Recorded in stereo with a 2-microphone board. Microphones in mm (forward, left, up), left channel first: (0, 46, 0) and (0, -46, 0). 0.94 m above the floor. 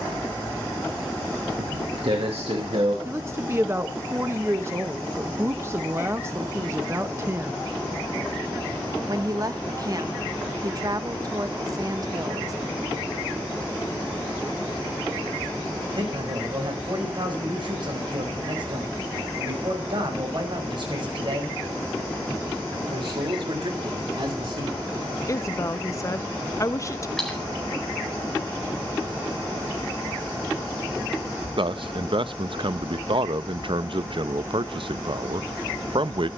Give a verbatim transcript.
Denniston Hill. It looks to be about forty years old, but groups of laughs like he was about ten. When he left the camp, he traveled toward the sand hills. Think of it, we'll have forty thousand new troops on the field at the next time. Before God, we'll wipe out the disgrace of today. Their souls were drifting as the sea. Isabel, he said, I wish it. Thus, investments come to be thought of in terms of general purchasing power, from which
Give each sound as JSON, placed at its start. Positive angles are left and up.
{"t": 1.6, "sound": "footsteps", "side_deg": -60, "distance_m": 4.5}
{"t": 3.0, "sound": "a woman speaking", "side_deg": -25, "distance_m": 1.1}
{"t": 9.1, "sound": "a woman speaking", "side_deg": -40, "distance_m": 0.8}
{"t": 15.9, "sound": "a man speaking", "side_deg": -55, "distance_m": 5.0}
{"t": 22.9, "sound": "a man speaking", "side_deg": -70, "distance_m": 4.0}
{"t": 25.3, "sound": "a woman speaking", "side_deg": 30, "distance_m": 0.8}
{"t": 27.2, "sound": "a splash", "side_deg": 5, "distance_m": 4.5}
{"t": 31.6, "sound": "a man speaking", "side_deg": -60, "distance_m": 0.5}